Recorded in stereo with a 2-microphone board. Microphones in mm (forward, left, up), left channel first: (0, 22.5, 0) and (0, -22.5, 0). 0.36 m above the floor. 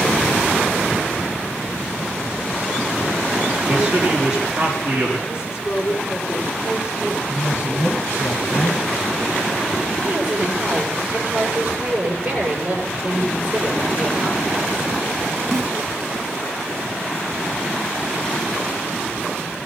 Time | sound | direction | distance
3.7 | a man speaking | 20° right (ahead or behind) | 4.5 m
5.3 | a woman speaking | 70° left (ahead or behind) | 6.5 m
7.3 | a man speaking | 60° left (ahead or behind) | 2.5 m
10.1 | a woman speaking | 30° right (ahead or behind) | 8 m
15.5 | a snare drum | 5° left (ahead or behind) | 4 m